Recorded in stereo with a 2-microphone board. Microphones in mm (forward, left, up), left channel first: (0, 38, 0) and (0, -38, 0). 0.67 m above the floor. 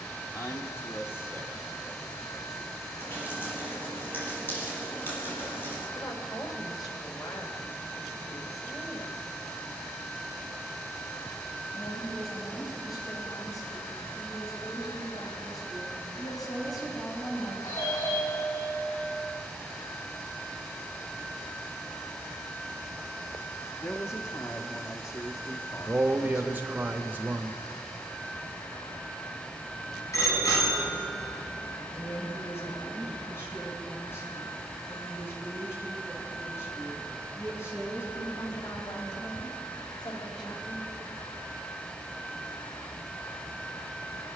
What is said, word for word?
and yourself. But our home is Shikawara, which feels alien. And there's one which constantly feels into the atmosphere. It slows you down a notch. There was a time when I seriously thought All the others monsters were cried as aliens. one. And then there's one which welcomes you when you spiritually approach you. It shows Umamparantam Sapachakam.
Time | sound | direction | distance
0.3 | a man speaking | 50° left (ahead or behind) | 1.1 m
3.0 | dripping | 25° left (ahead or behind) | 4.5 m
6.0 | a woman speaking | 55° left (ahead or behind) | 2.5 m
11.7 | a woman speaking | 55° left (ahead or behind) | 5.5 m
17.6 | a doorbell | 60° left (ahead or behind) | 7.5 m
23.8 | a woman speaking | 40° left (ahead or behind) | 1.1 m
25.8 | a man speaking | 20° right (ahead or behind) | 0.7 m
30.1 | a bicycle bell | 45° left (ahead or behind) | 4 m
31.9 | a woman speaking | 35° left (ahead or behind) | 5.5 m
38.1 | a woman speaking | 70° left (ahead or behind) | 3.5 m